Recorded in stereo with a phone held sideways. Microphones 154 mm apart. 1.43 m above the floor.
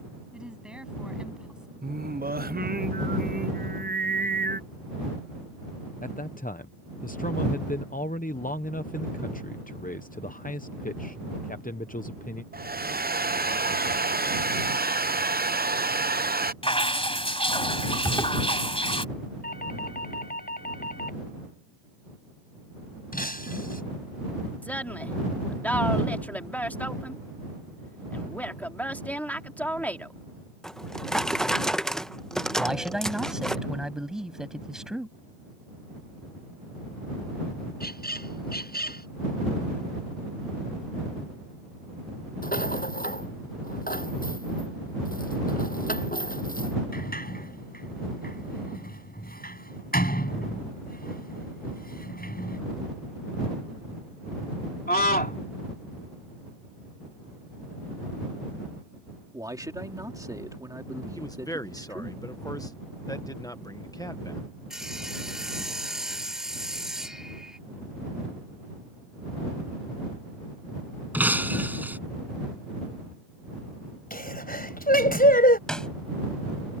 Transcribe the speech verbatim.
It is therefore impossible. At that time, Nostromo had been already long enough in the country to raise to the highest pitch, in Captain Mitchell's opinion. Suddenly, the door literally burst open, and Whitaker burst in like a tornado. Why should I not say it when I believe that it is true? Why should I not say it when I believe he was that very sorry, true? But of course, that did not bring the cat back.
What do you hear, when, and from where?
0.3 s a woman speaking: 5° right (ahead or behind)
1.8 s singing: 75° right (ahead or behind)
6.0 s a man speaking: 60° left (ahead or behind)
12.5 s a hair dryer: 80° right
16.6 s dripping: 40° left (ahead or behind)
18.1 s a zipper: 25° left (ahead or behind)
19.4 s a doorbell: 75° left (ahead or behind)
23.1 s breaking glass: 70° left (ahead or behind)
24.6 s a woman speaking: 10° left (ahead or behind)
30.6 s a drawer: 5° left (ahead or behind)
32.6 s a man speaking: 5° right (ahead or behind)
37.8 s a squeak: 85° left
42.4 s a rattle: 70° left (ahead or behind)
46.9 s a sliding door: 75° left (ahead or behind)
54.9 s a scream: 80° left
59.3 s a man speaking: 20° right (ahead or behind)
61.1 s a man speaking: 25° left (ahead or behind)
64.7 s sawing: 5° right (ahead or behind)
71.1 s breaking glass: 10° right (ahead or behind)
74.1 s a sneeze: 70° left (ahead or behind)
75.7 s a snare drum: 5° left (ahead or behind)